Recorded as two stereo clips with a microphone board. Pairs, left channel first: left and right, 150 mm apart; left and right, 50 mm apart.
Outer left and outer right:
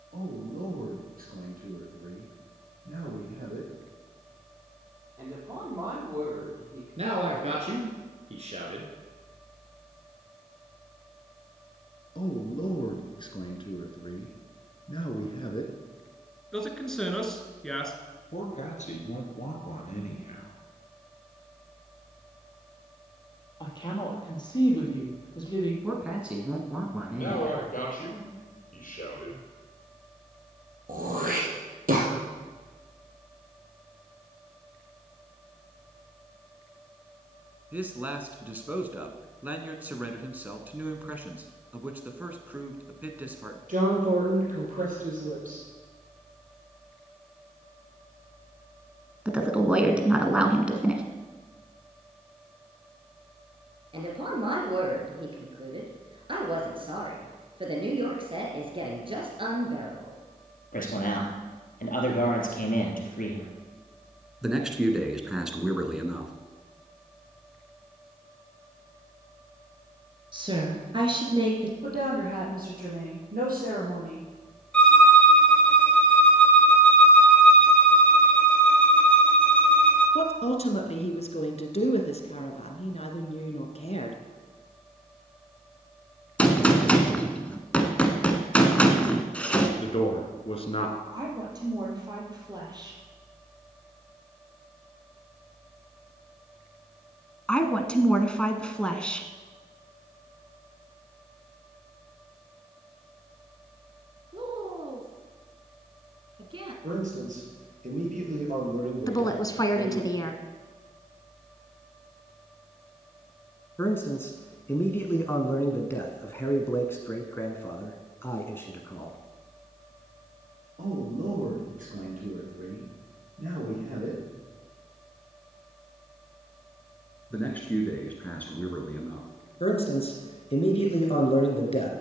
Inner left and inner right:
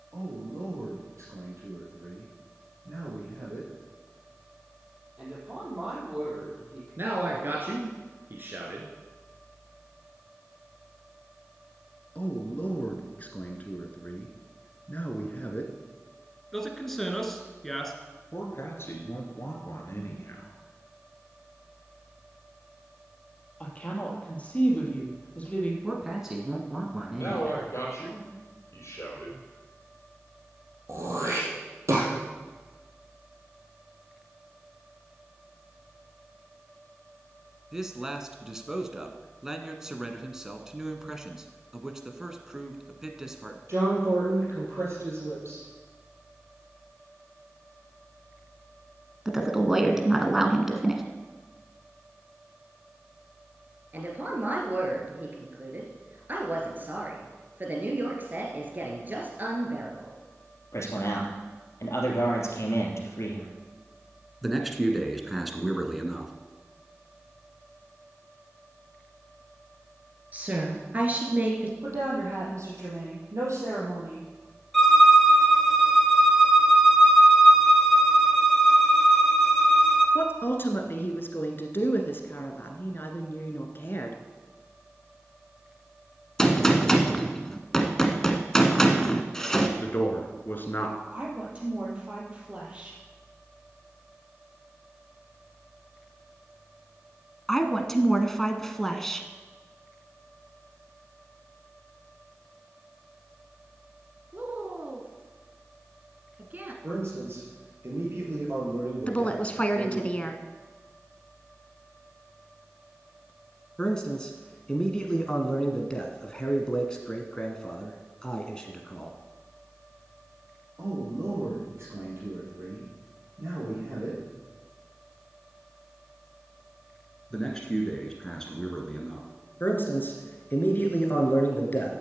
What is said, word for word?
Oh, Lord! exclaimed two or three. Now we have it. And upon my word, he... Now I've got you, he shouted. Oh, Lord! exclaimed two or three. Now we have it. Does it concern us? he asked. Poor Betsy won't want one anyhow. I cannot conceive of you as living... Poor Patsy won't want one anyhow. Now I've got you, he shouted. This last disposed of, Lanyard surrendered himself to new impressions, of which the first proved a bit disheartening. John Thornton compressed his lips. But the little lawyer did not allow him to finish. And upon my word, he concluded, I wasn't sorry, for the New York set is getting just unbearable. Brooks went out, and other guards came in to free him. The next few days passed wearily enough. Sir, I should make... Put down your hat, Mister Tremaine. No ceremony. What ultimately he was going to do with his caravan, he neither knew nor cared. The door was not. I want to mortify the flesh. I want to mortify the flesh. For instance, immediately upon learning the bullet was fired into the air. For instance, immediately on learning the death of Harry Blake's great-grandfather, I issued a call. Oh, Lord! exclaimed two or three. Now we have it. The next few days passed wearily enough. For instance, immediately on learning the death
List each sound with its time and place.
0.1 s a man speaking: 70° right (ahead or behind), 4.5 m
5.2 s a woman speaking: 20° right (ahead or behind), 5 m
7.0 s a man speaking: 45° right (ahead or behind), 1.8 m
12.2 s a man speaking: 35° left (ahead or behind), 1.5 m
16.5 s a man speaking: 5° left (ahead or behind), 1.9 m
18.3 s a man speaking: 55° left (ahead or behind), 3 m
23.6 s a woman speaking: 30° left (ahead or behind), 3 m
25.8 s a man speaking: 5° right (ahead or behind), 1.5 m
27.2 s a man speaking: 65° left (ahead or behind), 4.5 m
30.9 s throat clearing: 70° right (ahead or behind), 3 m
37.7 s a man speaking: 10° right (ahead or behind), 1.3 m
43.7 s a woman speaking: 60° right (ahead or behind), 5 m
49.2 s a woman speaking: 5° right (ahead or behind), 1.4 m
53.9 s a woman speaking: 35° right (ahead or behind), 2.5 m
60.7 s a man speaking: 70° left (ahead or behind), 3 m
64.4 s a man speaking: 5° right (ahead or behind), 1.3 m
70.3 s a woman speaking: 35° right (ahead or behind), 2.5 m
71.8 s a woman speaking: 75° right (ahead or behind), 4.5 m
74.7 s a violin: 5° left (ahead or behind), 2 m
80.2 s a woman speaking: 45° left (ahead or behind), 1.5 m
86.4 s a gunshot: 10° left (ahead or behind), 1.3 m
89.8 s a man speaking: 40° left (ahead or behind), 1.7 m
91.1 s a woman speaking: 25° right (ahead or behind), 3.5 m
97.5 s a woman speaking: 5° left (ahead or behind), 1.0 m
104.3 s a woman speaking: 35° right (ahead or behind), 1.4 m
106.8 s a man speaking: 55° right (ahead or behind), 4 m
109.1 s a woman speaking: 25° left (ahead or behind), 1.1 m
113.8 s a man speaking: 15° left (ahead or behind), 1.1 m
120.8 s a man speaking: 60° right (ahead or behind), 4 m
127.3 s a man speaking: 10° left (ahead or behind), 1.5 m
129.6 s a man speaking: 40° left (ahead or behind), 2 m